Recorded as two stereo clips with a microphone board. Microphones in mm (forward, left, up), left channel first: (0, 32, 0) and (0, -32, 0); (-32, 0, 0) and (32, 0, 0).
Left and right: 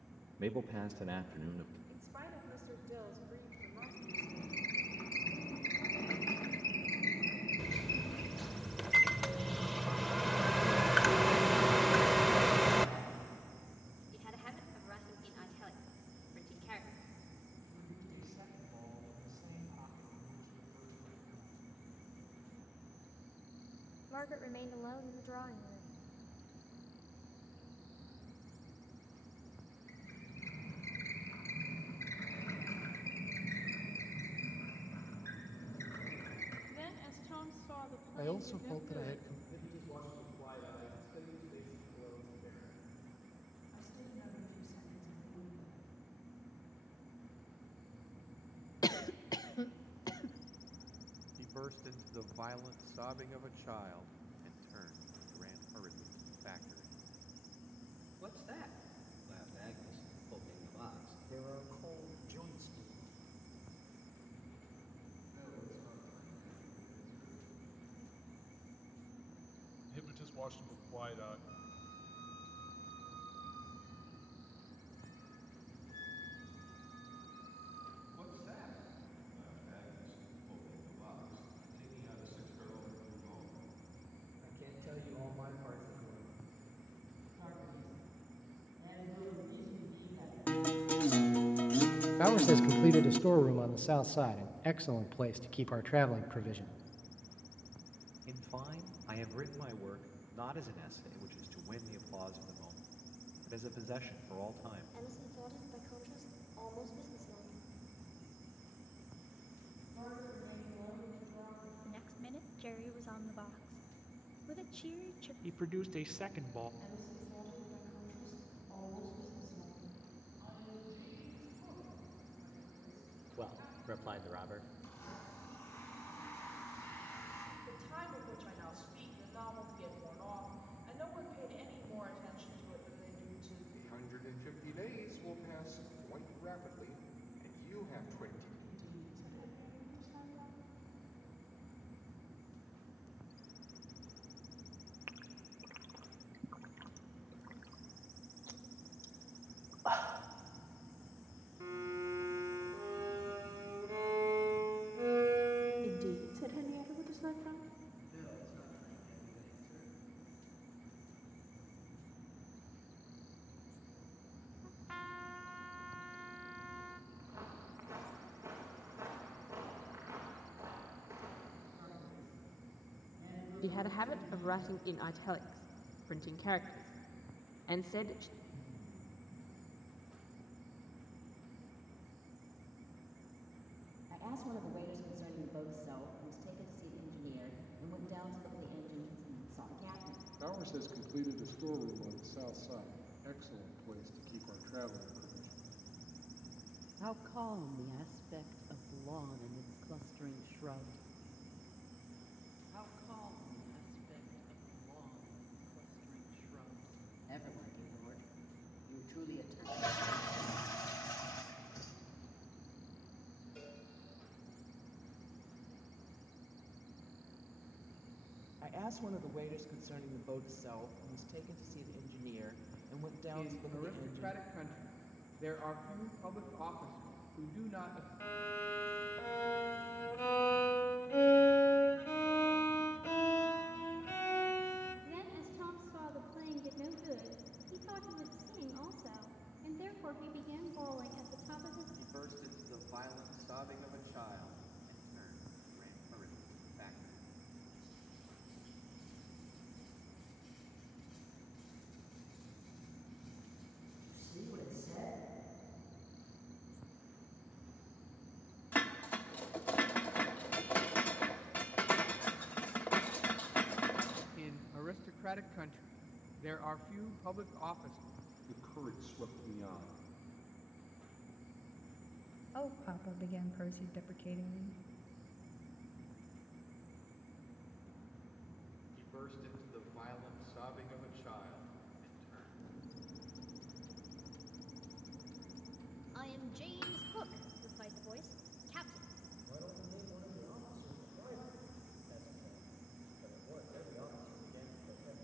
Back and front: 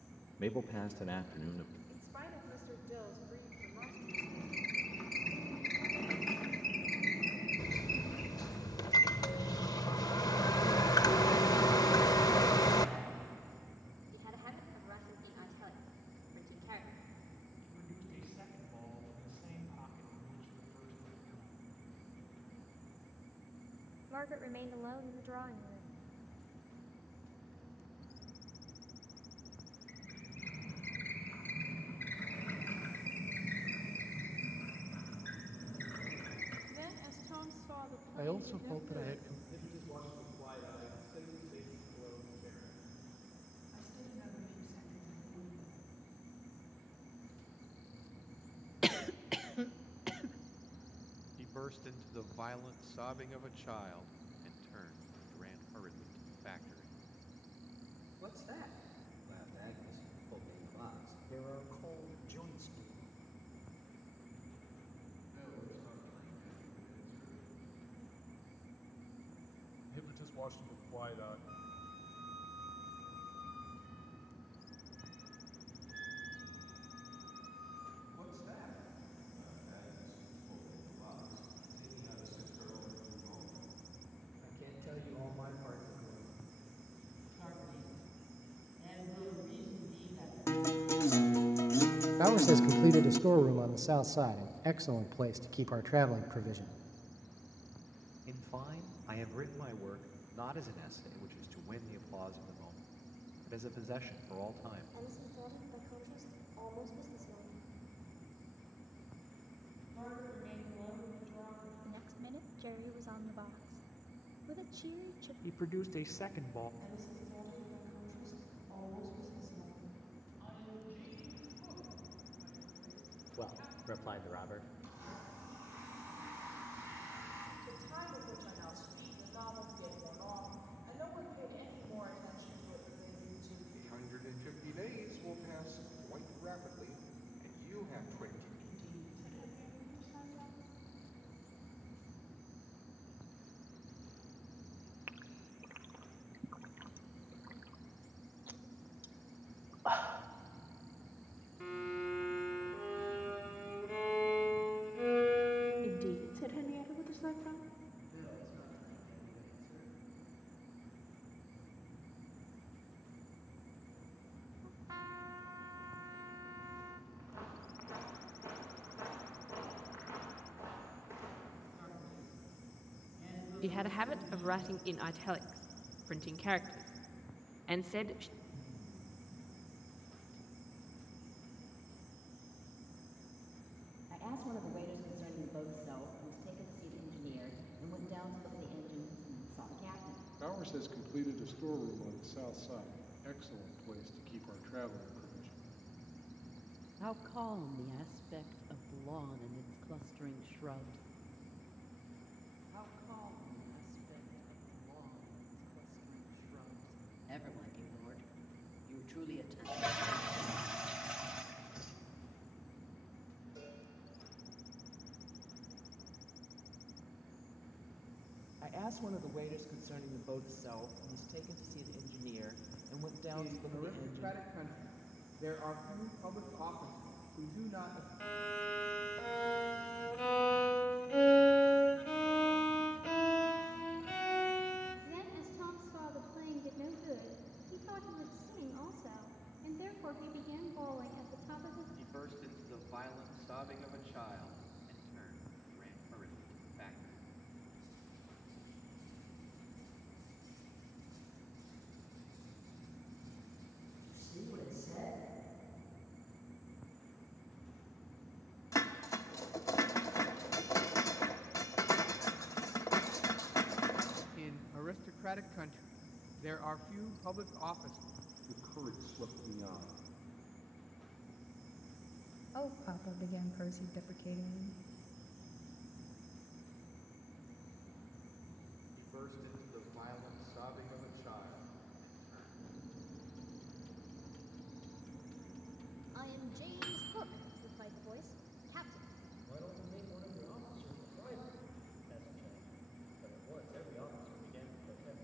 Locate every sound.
0.4 s a man speaking: 115° right, 0.6 m
1.9 s a woman speaking: 50° right, 3.5 m
3.5 s a squeak: 95° left, 1.8 m
7.6 s a microwave: straight behind, 0.8 m
14.1 s a woman speaking: 10° left, 3 m
17.6 s a man speaking: 75° right, 5.5 m
24.1 s a woman speaking: 55° left, 0.6 m
29.9 s a squeak: 120° left, 2 m
36.7 s a woman speaking: 35° left, 1.5 m
38.2 s a man speaking: 55° left, 0.7 m
39.5 s a man speaking: 65° left, 3 m
43.7 s a woman speaking: 70° left, 7.5 m
48.8 s a cough: 85° left, 0.5 m
51.4 s a man speaking: 95° right, 0.5 m
58.2 s a man speaking: 25° right, 2.5 m
61.3 s a man speaking: 115° right, 1.3 m
65.3 s a man speaking: 60° right, 6 m
69.9 s a man speaking: 170° left, 1.0 m
71.5 s a flute: 85° left, 1.3 m
78.2 s a man speaking: 25° right, 7 m
84.4 s a man speaking: 45° right, 4 m
87.4 s a man speaking: 80° right, 8.5 m
90.5 s a guitar: 145° left, 0.8 m
92.2 s a man speaking: 20° left, 0.7 m
98.3 s a man speaking: 45° right, 1.1 m
104.9 s a woman speaking: straight ahead, 3 m
109.9 s a woman speaking: 90° right, 8 m
111.8 s a woman speaking: 10° left, 0.5 m
115.4 s a man speaking: 165° right, 0.8 m
116.8 s a woman speaking: 30° left, 9 m
120.4 s a woman speaking: 60° right, 7 m
123.4 s a man speaking: 145° right, 0.9 m
124.8 s a blender: 50° left, 9.5 m
127.6 s a woman speaking: 10° right, 5.5 m
133.7 s a man speaking: 55° left, 3 m
138.6 s a woman speaking: 70° right, 7.5 m
145.1 s a gasp: 50° right, 0.6 m
151.6 s a violin: 75° right, 3 m
155.8 s a woman speaking: 120° right, 1.1 m
158.1 s a man speaking: 20° left, 9.5 m
164.6 s a trumpet: 5° right, 0.9 m
167.1 s footsteps: 45° right, 7 m
171.8 s a man speaking: 75° right, 9.5 m
173.6 s a woman speaking: 85° left, 0.6 m
178.4 s laughter: 15° right, 5 m
184.1 s a woman speaking: 60° right, 2.5 m
190.4 s a man speaking: 80° right, 1.9 m
197.0 s a woman speaking: 65° right, 0.5 m
202.7 s a woman speaking: 20° right, 2.5 m
207.3 s a man speaking: 95° left, 2 m
209.7 s a toilet flushing: 75° left, 1.7 m
213.6 s a cowbell: 20° left, 7.5 m
218.6 s a woman speaking: 50° right, 1.4 m
223.3 s a man speaking: 10° right, 1.4 m
228.2 s a violin: 110° left, 1.3 m
235.1 s a woman speaking: 45° right, 1.6 m
242.0 s a man speaking: 75° right, 3 m
247.7 s writing: straight ahead, 6 m
253.9 s a man speaking: 40° right, 9.5 m
258.7 s dishes clattering: 150° left, 0.7 m
264.4 s a man speaking: 45° right, 0.6 m
268.5 s a man speaking: 5° left, 1.3 m
272.5 s a woman speaking: 150° left, 1.1 m
279.0 s a man speaking: 20° left, 3.5 m
282.6 s a microwave: 100° left, 1.5 m
286.1 s a woman speaking: 5° right, 1.6 m
289.5 s a man speaking: 80° right, 4.5 m